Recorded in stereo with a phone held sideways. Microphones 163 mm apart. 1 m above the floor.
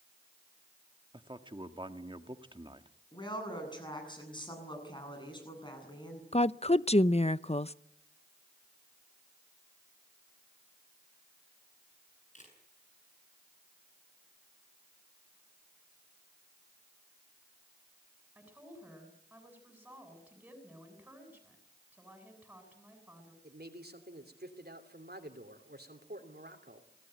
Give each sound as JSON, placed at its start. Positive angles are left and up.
{"t": 1.1, "sound": "a man speaking", "side_deg": -30, "distance_m": 1.7}
{"t": 3.1, "sound": "a woman speaking", "side_deg": 25, "distance_m": 9.0}
{"t": 6.3, "sound": "a woman speaking", "side_deg": 40, "distance_m": 0.6}
{"t": 12.3, "sound": "a camera shutter", "side_deg": 45, "distance_m": 8.0}
{"t": 18.4, "sound": "a woman speaking", "side_deg": -10, "distance_m": 7.0}
{"t": 23.4, "sound": "a man speaking", "side_deg": -70, "distance_m": 3.0}